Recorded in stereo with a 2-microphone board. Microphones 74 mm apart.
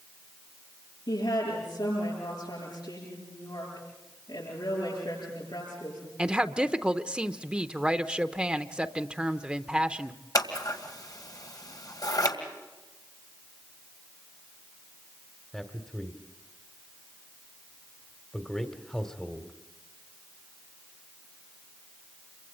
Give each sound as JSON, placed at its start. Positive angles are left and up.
{"t": 1.1, "sound": "a woman speaking", "side_deg": 80, "distance_m": 8.5}
{"t": 6.2, "sound": "a woman speaking", "side_deg": -15, "distance_m": 0.8}
{"t": 10.3, "sound": "scissors", "side_deg": 60, "distance_m": 2.0}
{"t": 15.5, "sound": "a man speaking", "side_deg": 10, "distance_m": 1.6}